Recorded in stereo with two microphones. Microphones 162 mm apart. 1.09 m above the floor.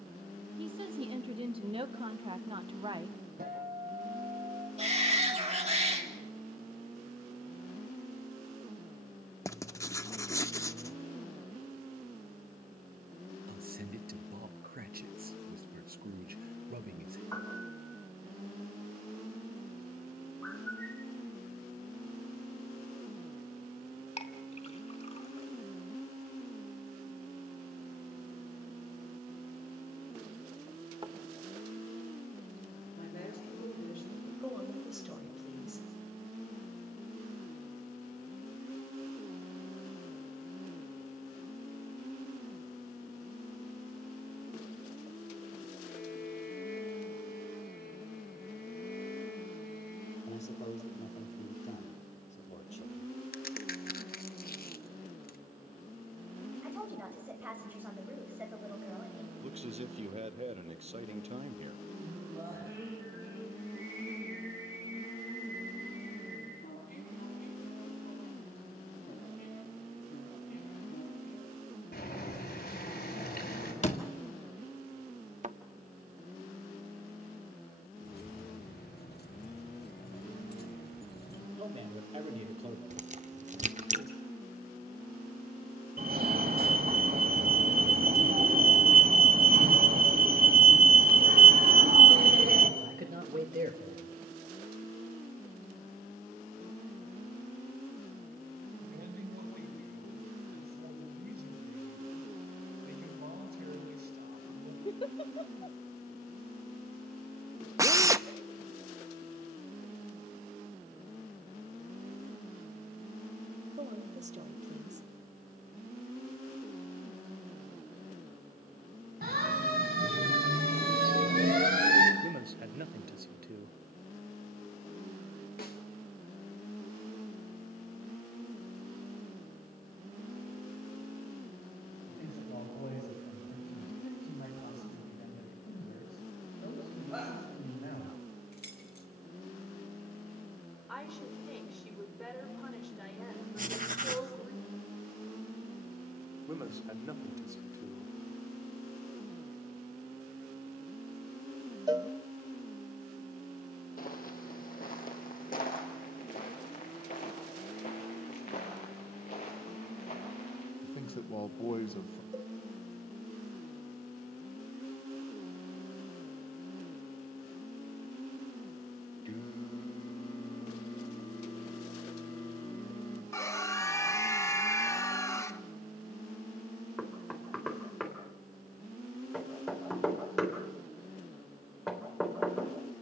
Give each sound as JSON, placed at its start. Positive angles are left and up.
{"t": 0.6, "sound": "a woman speaking", "side_deg": -35, "distance_m": 2.0}
{"t": 3.4, "sound": "a guitar", "side_deg": -70, "distance_m": 7.5}
{"t": 4.8, "sound": "a shout", "side_deg": -40, "distance_m": 4.0}
{"t": 9.4, "sound": "writing", "side_deg": 20, "distance_m": 0.7}
{"t": 13.5, "sound": "a man speaking", "side_deg": -70, "distance_m": 0.8}
{"t": 17.3, "sound": "a piano", "side_deg": 15, "distance_m": 3.5}
{"t": 20.4, "sound": "a bird", "side_deg": 10, "distance_m": 1.2}
{"t": 24.2, "sound": "a clink", "side_deg": 45, "distance_m": 2.0}
{"t": 31.0, "sound": "a thud", "side_deg": -30, "distance_m": 1.3}
{"t": 33.0, "sound": "a woman speaking", "side_deg": 60, "distance_m": 5.0}
{"t": 34.4, "sound": "a woman speaking", "side_deg": 0, "distance_m": 5.0}
{"t": 45.8, "sound": "a violin", "side_deg": 75, "distance_m": 5.5}
{"t": 50.3, "sound": "a man speaking", "side_deg": 45, "distance_m": 2.5}
{"t": 53.3, "sound": "a crack", "side_deg": 70, "distance_m": 0.7}
{"t": 56.6, "sound": "a woman speaking", "side_deg": -10, "distance_m": 6.0}
{"t": 59.4, "sound": "a man speaking", "side_deg": -40, "distance_m": 0.8}
{"t": 62.0, "sound": "singing", "side_deg": -20, "distance_m": 7.5}
{"t": 66.6, "sound": "a squeak", "side_deg": 65, "distance_m": 9.5}
{"t": 71.9, "sound": "boiling", "side_deg": 90, "distance_m": 6.0}
{"t": 73.8, "sound": "a door slam", "side_deg": 45, "distance_m": 2.0}
{"t": 75.4, "sound": "a thud", "side_deg": -50, "distance_m": 0.8}
{"t": 78.0, "sound": "keys jangling", "side_deg": 80, "distance_m": 1.7}
{"t": 81.6, "sound": "a man speaking", "side_deg": -40, "distance_m": 3.0}
{"t": 82.9, "sound": "a crack", "side_deg": -50, "distance_m": 0.9}
{"t": 86.0, "sound": "a fire alarm", "side_deg": -70, "distance_m": 3.5}
{"t": 92.8, "sound": "a man speaking", "side_deg": -60, "distance_m": 2.0}
{"t": 98.8, "sound": "a man speaking", "side_deg": -80, "distance_m": 5.0}
{"t": 104.8, "sound": "a giggle", "side_deg": 35, "distance_m": 0.7}
{"t": 107.8, "sound": "a drill", "side_deg": -20, "distance_m": 0.7}
{"t": 113.8, "sound": "a woman speaking", "side_deg": -45, "distance_m": 1.2}
{"t": 119.2, "sound": "a siren", "side_deg": -75, "distance_m": 6.5}
{"t": 122.2, "sound": "a man speaking", "side_deg": -70, "distance_m": 0.5}
{"t": 125.6, "sound": "a snare drum", "side_deg": 70, "distance_m": 2.5}
{"t": 132.1, "sound": "a man speaking", "side_deg": 85, "distance_m": 5.0}
{"t": 137.1, "sound": "a shout", "side_deg": -5, "distance_m": 6.0}
{"t": 138.5, "sound": "keys jangling", "side_deg": 80, "distance_m": 3.0}
{"t": 140.9, "sound": "a woman speaking", "side_deg": 0, "distance_m": 4.0}
{"t": 143.6, "sound": "writing", "side_deg": -55, "distance_m": 1.3}
{"t": 146.5, "sound": "a man speaking", "side_deg": -20, "distance_m": 1.5}
{"t": 151.9, "sound": "a cowbell", "side_deg": -25, "distance_m": 0.8}
{"t": 154.0, "sound": "footsteps", "side_deg": 65, "distance_m": 2.5}
{"t": 160.8, "sound": "a man speaking", "side_deg": 35, "distance_m": 1.1}
{"t": 162.3, "sound": "a cowbell", "side_deg": -20, "distance_m": 2.5}
{"t": 169.2, "sound": "singing", "side_deg": 30, "distance_m": 2.0}
{"t": 173.3, "sound": "a scream", "side_deg": 20, "distance_m": 1.2}
{"t": 177.0, "sound": "knocking", "side_deg": 0, "distance_m": 3.5}